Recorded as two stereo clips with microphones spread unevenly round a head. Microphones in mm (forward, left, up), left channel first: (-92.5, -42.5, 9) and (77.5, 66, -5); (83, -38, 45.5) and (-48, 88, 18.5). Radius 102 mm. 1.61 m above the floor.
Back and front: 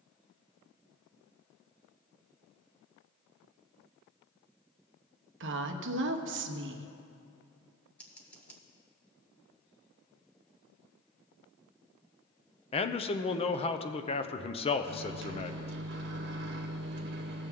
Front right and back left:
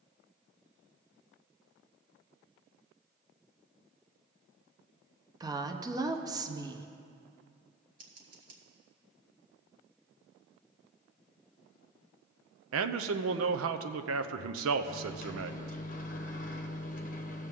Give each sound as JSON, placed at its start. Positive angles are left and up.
{"t": 5.4, "sound": "a woman speaking", "azimuth_deg": 65, "distance_m": 0.9}
{"t": 8.0, "sound": "scissors", "azimuth_deg": 145, "distance_m": 1.4}
{"t": 12.7, "sound": "a man speaking", "azimuth_deg": 150, "distance_m": 0.7}
{"t": 14.9, "sound": "a microwave", "azimuth_deg": -5, "distance_m": 0.9}